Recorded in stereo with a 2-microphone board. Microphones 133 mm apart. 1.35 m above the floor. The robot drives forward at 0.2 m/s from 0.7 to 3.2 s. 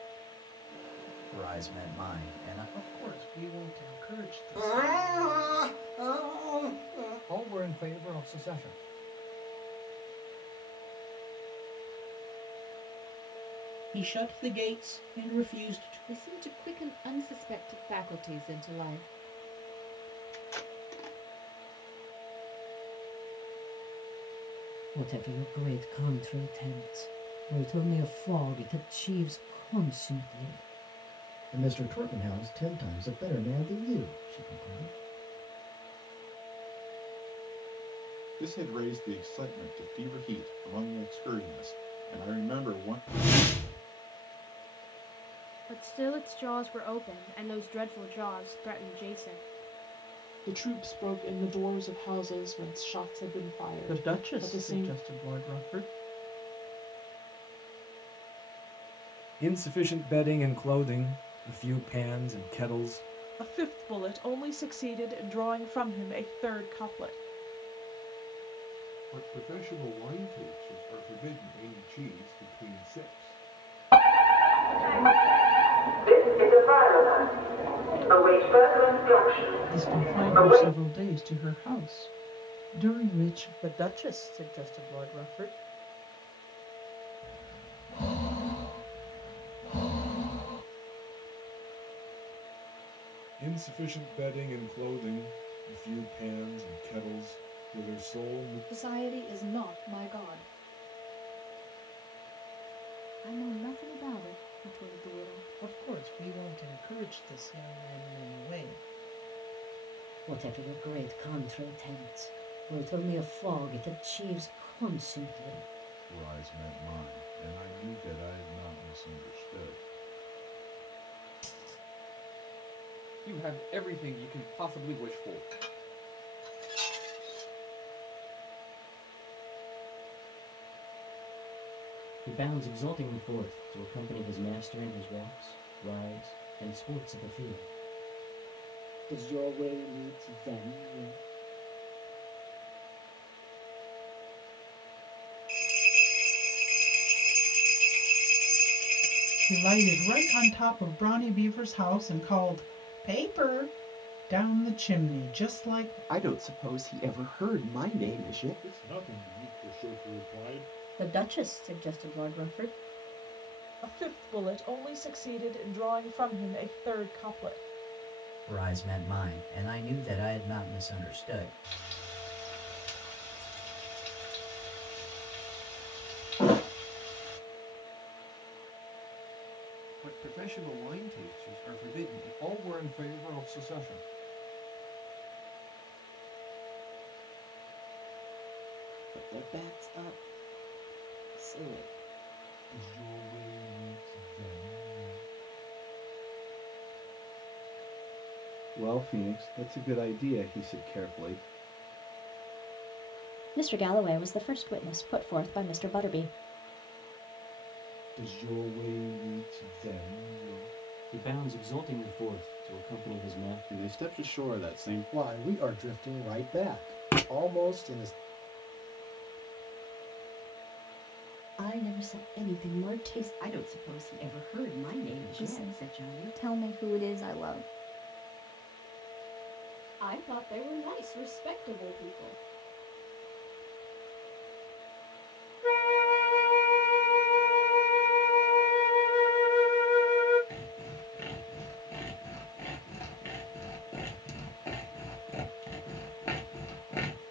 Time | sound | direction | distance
1.3 | a man speaking | 30° right (ahead or behind) | 1.1 m
2.7 | a woman speaking | 15° left (ahead or behind) | 1.8 m
4.5 | crying | 25° right (ahead or behind) | 0.9 m
7.3 | a man speaking | 15° right (ahead or behind) | 1.3 m
13.9 | a man speaking | 85° right | 0.7 m
16.1 | a woman speaking | 80° right | 0.6 m
20.3 | tape being pulled | 20° left (ahead or behind) | 0.7 m
24.9 | a woman speaking | 85° left | 0.8 m
31.5 | a man speaking | centre (ahead or behind) | 1.4 m
38.4 | a man speaking | 40° right (ahead or behind) | 0.9 m
43.1 | a whoosh | 15° left (ahead or behind) | 0.8 m
45.7 | a woman speaking | 10° left (ahead or behind) | 0.5 m
50.5 | a woman speaking | 35° left (ahead or behind) | 1.1 m
53.9 | a woman speaking | 10° left (ahead or behind) | 0.8 m
59.4 | a man speaking | 15° left (ahead or behind) | 0.7 m
63.4 | a woman speaking | centre (ahead or behind) | 0.6 m
69.1 | a man speaking | 25° left (ahead or behind) | 0.8 m
73.9 | a fire alarm | 35° right (ahead or behind) | 1.2 m
79.7 | a woman speaking | 5° right (ahead or behind) | 1.5 m
83.6 | a woman speaking | 25° right (ahead or behind) | 0.5 m
87.2 | breathing | 75° left (ahead or behind) | 0.8 m
93.4 | a man speaking | 65° right (ahead or behind) | 0.8 m
98.7 | a woman speaking | 50° right (ahead or behind) | 1.2 m
103.2 | a woman speaking | 25° left (ahead or behind) | 0.5 m
105.6 | a woman speaking | 65° left (ahead or behind) | 0.9 m
110.3 | a woman speaking | 60° right (ahead or behind) | 0.7 m
116.1 | a man speaking | 60° right (ahead or behind) | 1.0 m
121.4 | a dropped coin | 15° left (ahead or behind) | 2 m
123.3 | a man speaking | 15° left (ahead or behind) | 0.7 m
125.5 | dishes clattering | 40° right (ahead or behind) | 1.1 m
132.3 | a man speaking | 60° left (ahead or behind) | 0.8 m
139.1 | a man speaking | 70° right (ahead or behind) | 1.1 m
145.5 | a bell | 75° left (ahead or behind) | 0.7 m
149.5 | a woman speaking | 65° left (ahead or behind) | 1.4 m
156.1 | a woman speaking | 30° right (ahead or behind) | 0.7 m
158.6 | a man speaking | 45° right (ahead or behind) | 0.7 m
161.0 | a woman speaking | 75° right (ahead or behind) | 0.7 m
163.8 | a woman speaking | 30° right (ahead or behind) | 0.6 m
168.5 | a man speaking | 10° left (ahead or behind) | 1.8 m
171.6 | frying | 10° left (ahead or behind) | 1.9 m
176.4 | a thud | 35° left (ahead or behind) | 1.2 m
180.0 | a man speaking | 65° right (ahead or behind) | 0.7 m
182.4 | a man speaking | 5° left (ahead or behind) | 1.2 m
189.2 | a woman speaking | 55° right (ahead or behind) | 0.5 m
192.7 | a man speaking | 15° left (ahead or behind) | 2.0 m
198.8 | a man speaking | 5° right (ahead or behind) | 0.6 m
203.6 | a woman speaking | 40° left (ahead or behind) | 0.6 m
208.2 | a man speaking | 50° right (ahead or behind) | 1.2 m
211.1 | a man speaking | 35° left (ahead or behind) | 0.9 m
213.7 | a man speaking | 40° right (ahead or behind) | 0.7 m
215.1 | a man speaking | 30° right (ahead or behind) | 0.7 m
217.1 | writing | 15° left (ahead or behind) | 0.6 m
221.6 | a woman speaking | 40° left (ahead or behind) | 1.4 m
223.4 | a woman speaking | centre (ahead or behind) | 1.7 m
225.4 | a woman speaking | 20° left (ahead or behind) | 0.5 m
230.0 | a woman speaking | 50° right (ahead or behind) | 1.1 m
235.6 | a flute | 20° left (ahead or behind) | 0.8 m
240.5 | sawing | 20° left (ahead or behind) | 0.9 m